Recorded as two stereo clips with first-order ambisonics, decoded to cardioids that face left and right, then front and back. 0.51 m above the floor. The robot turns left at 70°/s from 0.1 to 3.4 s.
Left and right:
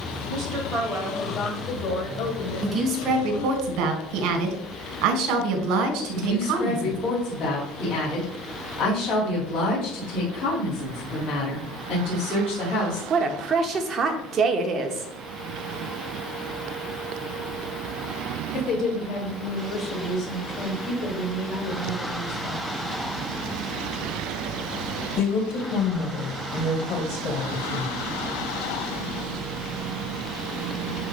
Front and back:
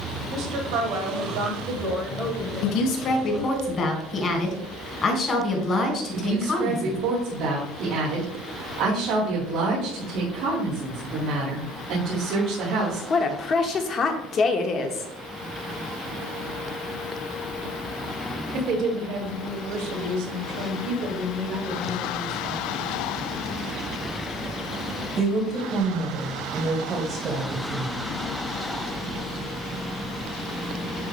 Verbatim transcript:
Mister Carwell had gone to the door and opened it. Goose Fred reports about, he added, I shall be obliged to take cognizance. Goose Fred reports about, he added, I shall be obliged to take cognizance of the matter and to search the house. What a precious hot day it is. If they didn't have universities and trained people, they would never have They looked at one another and they held stone.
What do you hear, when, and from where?
0.3 s a woman speaking: 125° right, 1.8 m; by 3.6 s 20° left, 1.8 m
2.6 s a woman speaking: 10° right, 1.8 m; by 7.0 s 65° right, 1.8 m
6.1 s a woman speaking: 135° left, 3.5 m
13.1 s a woman speaking: 45° right, 0.9 m
18.5 s a woman speaking: 145° left, 2 m
25.2 s a woman speaking: 115° left, 3 m